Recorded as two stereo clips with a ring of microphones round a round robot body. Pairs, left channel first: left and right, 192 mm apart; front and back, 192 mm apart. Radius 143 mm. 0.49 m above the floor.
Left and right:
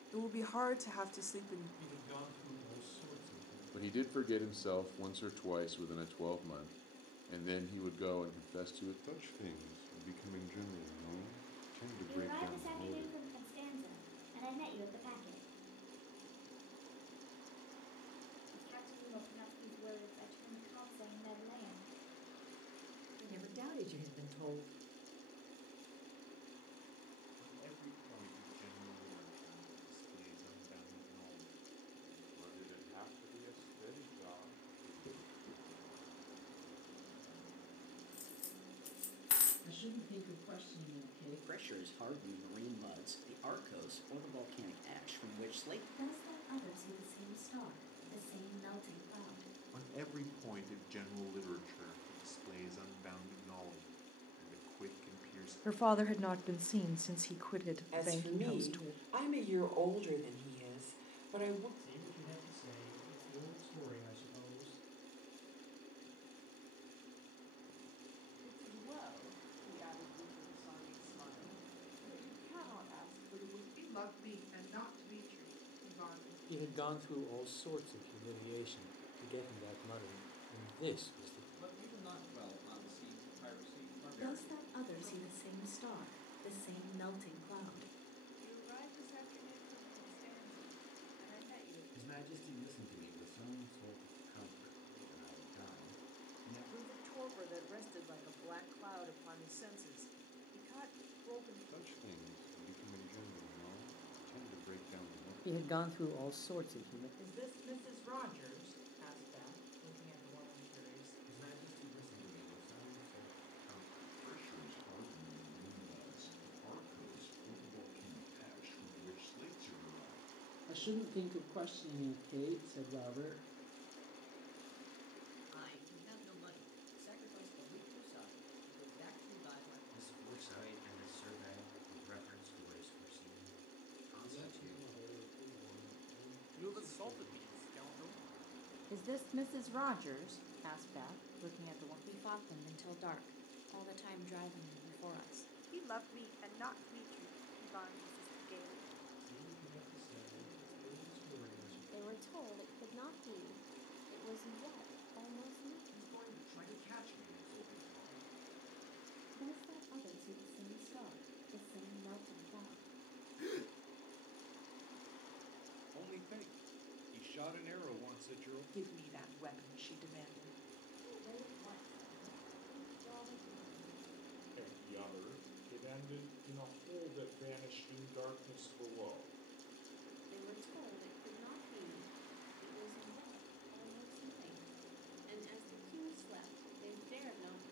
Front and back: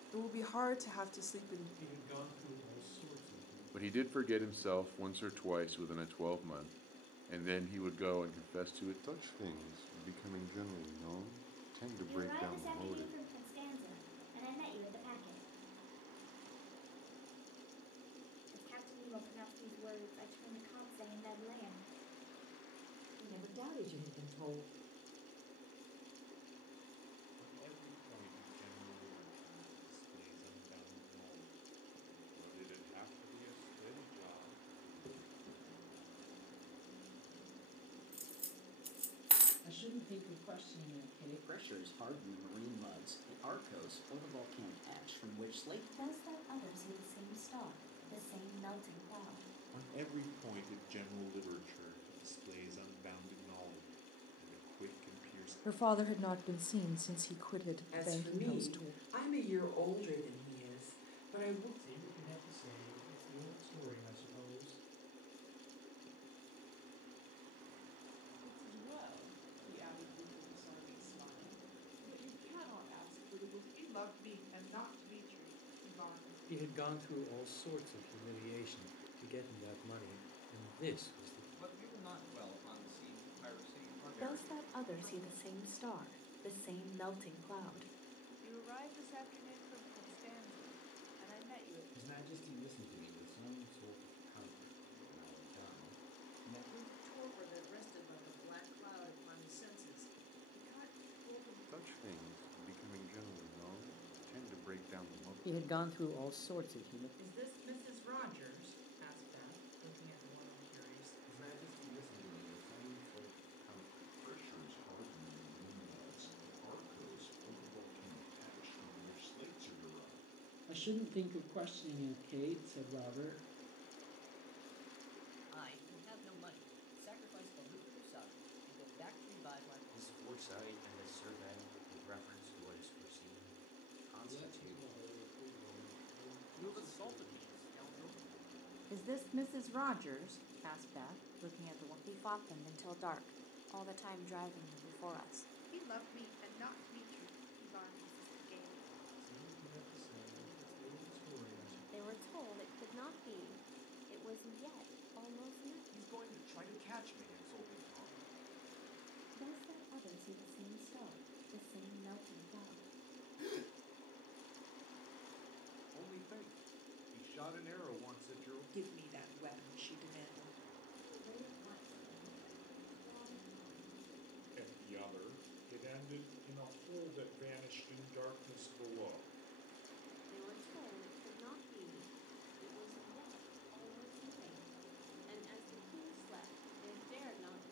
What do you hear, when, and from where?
0.1 s a woman speaking: 40° left, 0.9 m
1.8 s a man speaking: 40° left, 4.5 m
3.7 s a man speaking: 110° left, 0.7 m
9.0 s a man speaking: 120° left, 0.9 m
12.1 s a woman speaking: 135° right, 1.8 m
18.5 s a woman speaking: 80° left, 7 m
23.2 s a woman speaking: 120° right, 1.2 m
27.4 s a man speaking: 50° left, 2.5 m
32.3 s a man speaking: 155° right, 1.4 m
35.0 s a dropped coin: 120° left, 1.9 m
39.6 s a woman speaking: 85° left, 3.5 m
41.5 s a man speaking: 125° right, 1.1 m
45.9 s a woman speaking: 70° left, 4 m
49.7 s a man speaking: straight behind, 1.5 m
55.6 s a woman speaking: 15° left, 0.7 m
57.9 s a woman speaking: 40° right, 2.5 m
61.8 s a man speaking: 35° left, 4.5 m
68.4 s a woman speaking: 160° right, 1.3 m
73.8 s a woman speaking: 55° left, 4.5 m
76.5 s a man speaking: 30° left, 1.4 m
81.6 s a man speaking: 85° left, 6 m
84.1 s a woman speaking: 80° left, 2 m
88.4 s a woman speaking: 85° left, 1.6 m
91.9 s a man speaking: 50° left, 6 m
96.7 s a woman speaking: 10° right, 1.6 m
101.7 s a man speaking: 110° left, 1.0 m
105.5 s a man speaking: 45° left, 0.7 m
107.2 s a woman speaking: straight behind, 2.5 m
111.3 s a man speaking: 75° left, 2.5 m
114.2 s a man speaking: 50° left, 6 m
120.7 s a woman speaking: 150° right, 0.9 m
125.5 s a man speaking: 80° left, 3 m
129.9 s a man speaking: 105° left, 3 m
134.2 s a man speaking: 50° left, 7.5 m
136.6 s a man speaking: 35° right, 0.8 m
138.9 s a woman speaking: 130° right, 0.7 m
142.1 s a woman speaking: 75° left, 1.1 m
145.7 s a woman speaking: 15° left, 1.1 m
149.2 s a man speaking: 75° left, 5 m
151.9 s a woman speaking: 70° left, 1.0 m
155.9 s a man speaking: 90° left, 3.5 m
159.3 s a woman speaking: 140° right, 1.3 m
163.4 s a gasp: 65° left, 3.5 m
165.9 s a man speaking: 75° right, 1.0 m
168.7 s a woman speaking: 175° left, 1.3 m
171.0 s a woman speaking: 25° left, 3.5 m
174.6 s a man speaking: 145° right, 2.0 m
180.3 s a woman speaking: 85° right, 1.4 m